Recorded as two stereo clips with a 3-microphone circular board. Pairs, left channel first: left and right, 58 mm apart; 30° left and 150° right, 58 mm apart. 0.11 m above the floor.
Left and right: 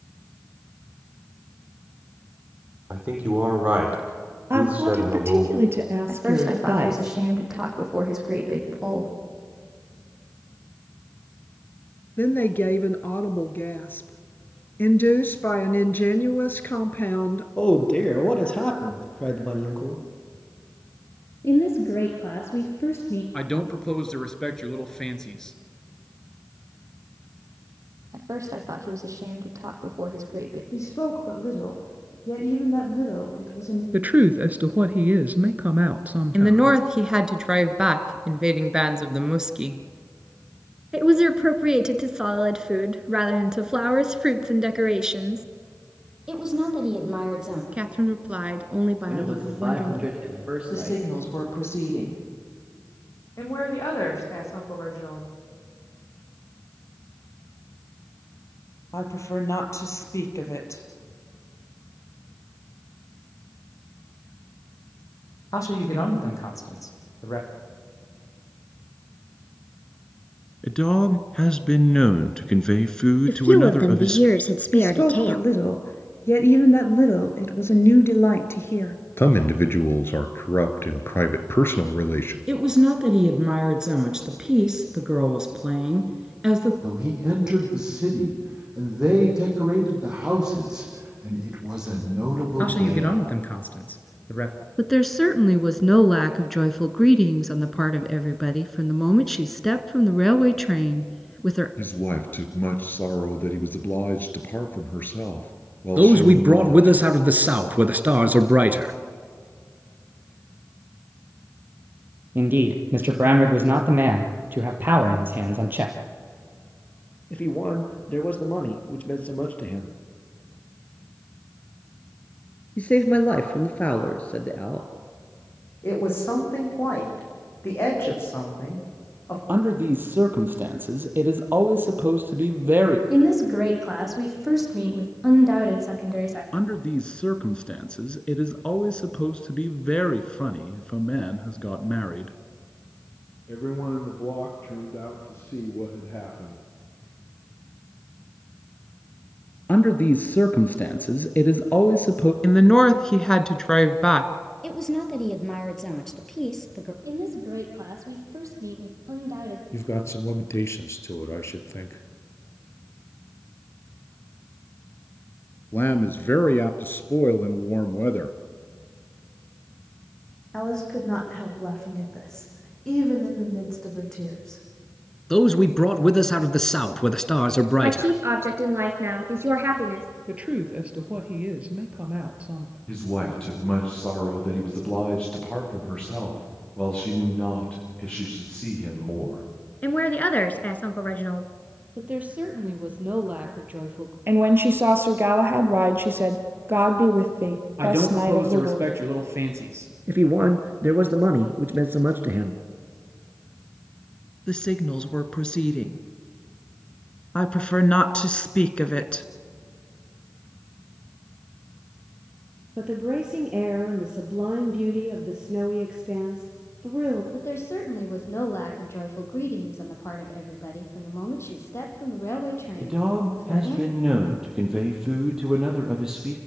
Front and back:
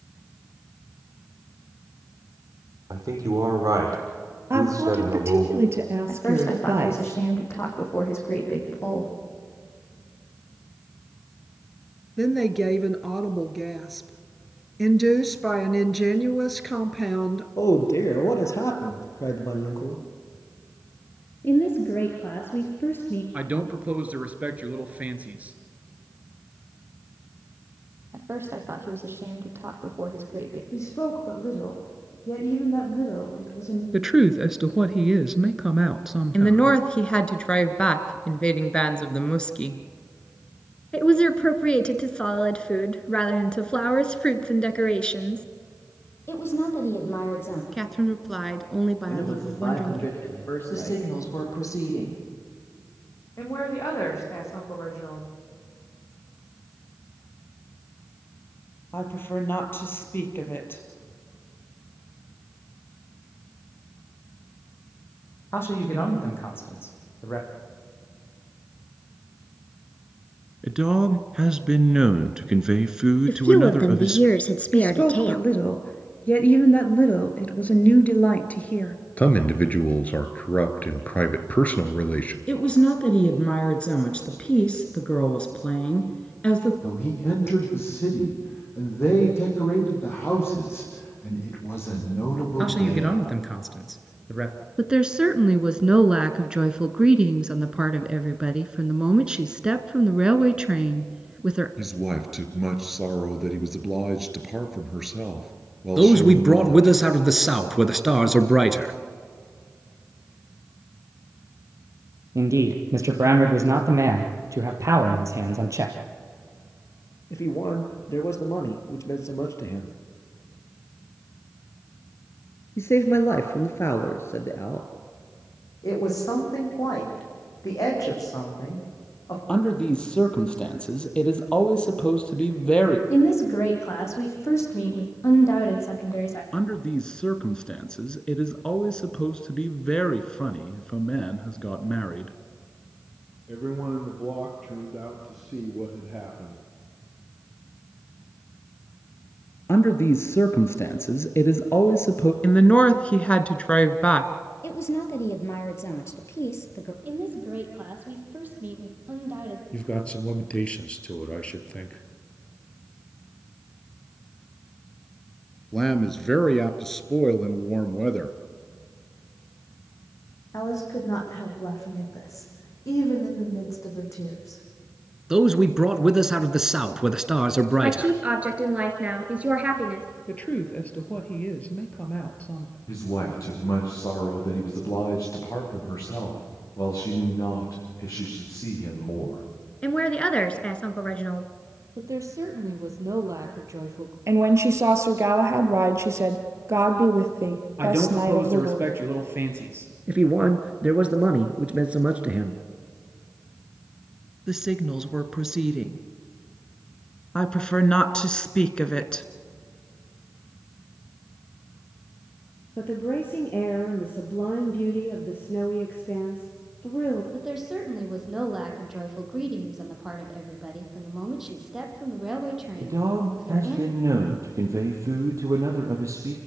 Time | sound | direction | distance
2.9 | a man speaking | 155° right | 5.5 m
4.5 | a woman speaking | 125° right | 2.5 m
6.1 | a woman speaking | 10° right | 6.5 m
12.2 | a woman speaking | 120° left | 1.5 m
17.6 | a man speaking | 20° left | 3 m
21.4 | a woman speaking | 70° left | 2 m
23.3 | a man speaking | 165° left | 1.9 m
28.1 | a woman speaking | 105° right | 4 m
30.7 | a woman speaking | 60° left | 4 m
33.9 | a woman speaking | 70° right | 1.2 m
36.3 | a woman speaking | 25° right | 1.4 m
40.9 | a woman speaking | 25° right | 1.4 m
46.3 | a woman speaking | 15° right | 5 m
47.7 | a woman speaking | 55° right | 1.4 m
49.1 | a man speaking | 15° right | 9.5 m
50.7 | a woman speaking | 50° left | 5.5 m
53.4 | a woman speaking | 60° left | 7 m
58.9 | a woman speaking | 75° left | 3.5 m
65.5 | a man speaking | 75° left | 5 m
70.6 | a man speaking | 150° left | 1.1 m
73.3 | a woman speaking | 65° left | 1.2 m
74.7 | a woman speaking | 85° left | 2 m
79.2 | a man speaking | 80° left | 1.7 m
82.5 | a woman speaking | 25° right | 1.8 m
86.8 | a man speaking | 10° right | 5 m
92.6 | a man speaking | 120° left | 2 m
94.8 | a woman speaking | 170° left | 1.1 m
101.8 | a man speaking | 125° left | 2.5 m
106.0 | a man speaking | 65° right | 1.4 m
112.3 | a man speaking | 140° right | 2.5 m
117.3 | a man speaking | 30° left | 2.5 m
122.8 | a man speaking | 35° left | 1.5 m
125.8 | a woman speaking | 40° left | 7 m
129.5 | a man speaking | 40° right | 3 m
133.1 | a woman speaking | 5° right | 5 m
136.5 | a man speaking | 70° left | 1.3 m
143.5 | a man speaking | 125° left | 2.5 m
149.7 | a man speaking | 45° left | 1.5 m
152.4 | a woman speaking | 30° left | 1.1 m
154.6 | a woman speaking | 5° left | 2.5 m
157.0 | a woman speaking | 95° right | 4.5 m
159.7 | a man speaking | 95° left | 1.8 m
165.7 | a man speaking | 110° left | 1.5 m
170.5 | a woman speaking | 10° left | 6 m
175.3 | a man speaking | 150° left | 1.2 m
177.8 | a woman speaking | 95° right | 2 m
180.3 | a woman speaking | 30° right | 2.5 m
182.9 | a man speaking | 15° left | 8.5 m
189.8 | a woman speaking | 75° left | 1.5 m
192.0 | a woman speaking | 150° right | 3.5 m
194.3 | a woman speaking | 130° right | 2.5 m
197.8 | a man speaking | 115° right | 2.5 m
200.1 | a man speaking | 95° right | 1.5 m
204.5 | a woman speaking | 140° left | 1.4 m
207.3 | a woman speaking | 70° left | 1.2 m
212.8 | a woman speaking | 20° right | 2.5 m
217.3 | a woman speaking | 125° left | 4.5 m
222.8 | a man speaking | 170° right | 3 m